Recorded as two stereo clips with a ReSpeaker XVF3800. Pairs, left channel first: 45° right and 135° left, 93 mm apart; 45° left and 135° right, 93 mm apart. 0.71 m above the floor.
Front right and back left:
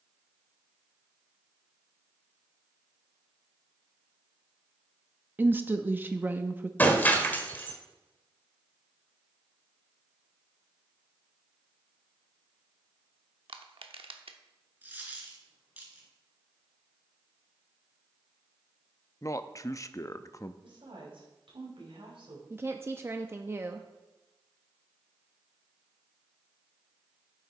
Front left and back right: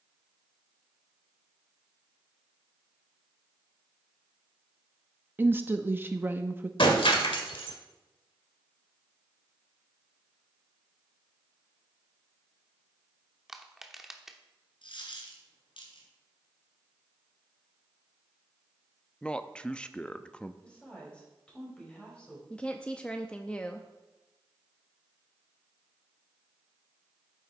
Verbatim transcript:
Instantly, she rang for Not too scared. Come. Besides, don't be half so... You can't teach her anything new.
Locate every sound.
5.4 s a woman speaking: straight behind, 0.6 m
6.8 s breaking glass: 25° left, 1.3 m
13.5 s crushing: 140° left, 0.9 m
14.8 s a dropped coin: 65° left, 2.5 m
19.2 s a man speaking: 25° right, 0.5 m
20.6 s a woman speaking: 120° left, 4 m
22.5 s a woman speaking: 110° left, 0.6 m